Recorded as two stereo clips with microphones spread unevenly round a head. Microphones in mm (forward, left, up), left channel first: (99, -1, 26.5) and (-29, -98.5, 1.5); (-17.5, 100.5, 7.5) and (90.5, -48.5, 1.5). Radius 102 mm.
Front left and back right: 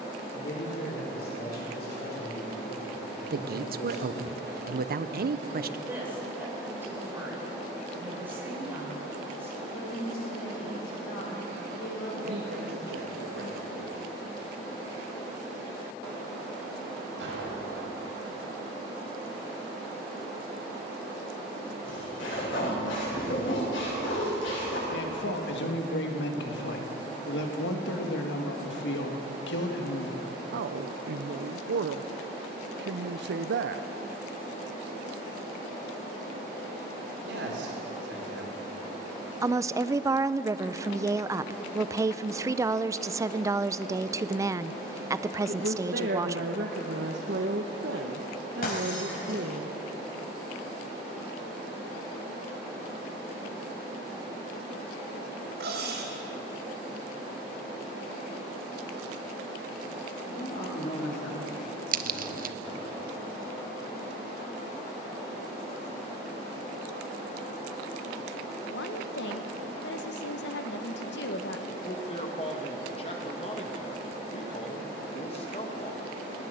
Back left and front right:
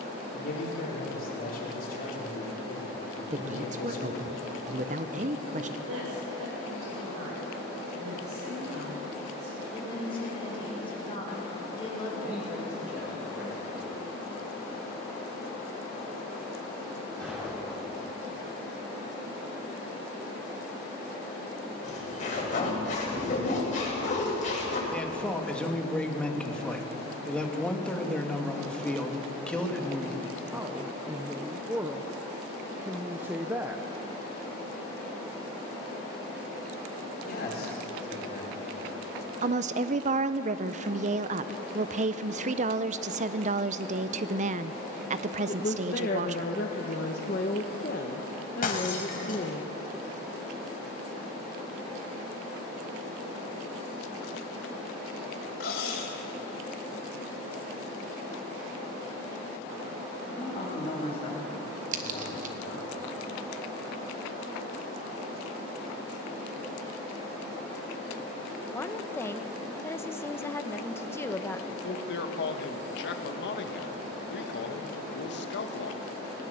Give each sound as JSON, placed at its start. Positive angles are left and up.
{"t": 0.3, "sound": "a man speaking", "azimuth_deg": 85, "distance_m": 5.5}
{"t": 3.2, "sound": "a man speaking", "azimuth_deg": -115, "distance_m": 0.9}
{"t": 5.9, "sound": "a woman speaking", "azimuth_deg": -65, "distance_m": 8.0}
{"t": 9.7, "sound": "a woman speaking", "azimuth_deg": 65, "distance_m": 8.0}
{"t": 12.2, "sound": "a man speaking", "azimuth_deg": -140, "distance_m": 3.0}
{"t": 17.2, "sound": "an explosion", "azimuth_deg": -145, "distance_m": 7.5}
{"t": 21.8, "sound": "a zipper", "azimuth_deg": 75, "distance_m": 7.5}
{"t": 24.9, "sound": "a man speaking", "azimuth_deg": 40, "distance_m": 2.5}
{"t": 30.5, "sound": "a man speaking", "azimuth_deg": -135, "distance_m": 0.6}
{"t": 37.2, "sound": "a man speaking", "azimuth_deg": 175, "distance_m": 3.5}
{"t": 39.4, "sound": "a woman speaking", "azimuth_deg": -70, "distance_m": 0.5}
{"t": 45.5, "sound": "a woman speaking", "azimuth_deg": 175, "distance_m": 1.1}
{"t": 48.6, "sound": "breaking glass", "azimuth_deg": 85, "distance_m": 4.0}
{"t": 55.6, "sound": "cutlery clinking", "azimuth_deg": 170, "distance_m": 4.0}
{"t": 60.3, "sound": "a man speaking", "azimuth_deg": 65, "distance_m": 7.0}
{"t": 61.9, "sound": "a crack", "azimuth_deg": -110, "distance_m": 1.1}
{"t": 68.7, "sound": "a woman speaking", "azimuth_deg": 50, "distance_m": 1.3}
{"t": 71.7, "sound": "a man speaking", "azimuth_deg": 100, "distance_m": 1.8}